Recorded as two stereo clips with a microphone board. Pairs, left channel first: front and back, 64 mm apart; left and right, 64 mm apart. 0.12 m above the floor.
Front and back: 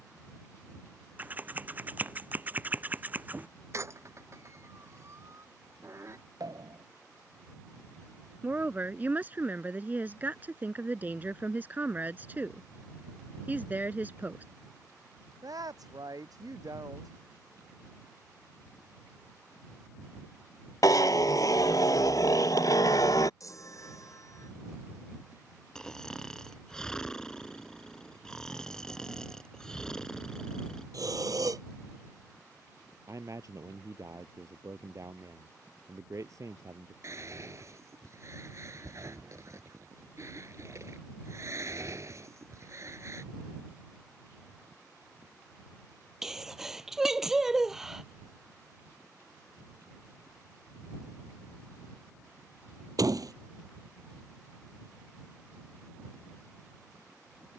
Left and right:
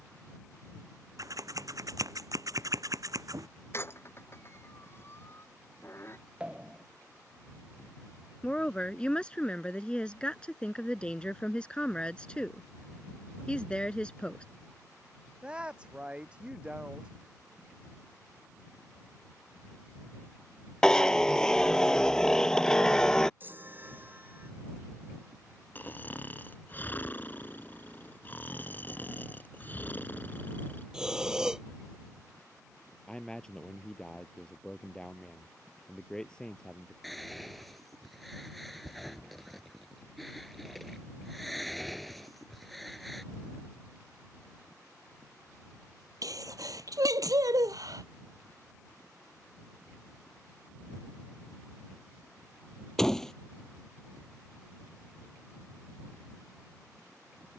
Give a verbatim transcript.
Moreover, you must remember that he has got to think of the danger from his comrades, too. He's there at his post. That's right, you don't. I imagine that when he dies, he was a broken down man, and the great saints have him to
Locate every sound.
1.2 s scissors: 115° right
3.7 s a squeak: 140° left
6.4 s a pop: 165° right
8.4 s a woman speaking: 150° left
15.4 s a woman speaking: 165° right
20.8 s a zipper: 10° left
23.4 s a chime: 35° right
25.8 s snoring: 70° left
30.9 s breathing: 170° right
33.1 s a man speaking: 165° left
37.0 s whispering: straight behind
46.2 s a sneeze: 95° right
53.0 s a door slam: 170° left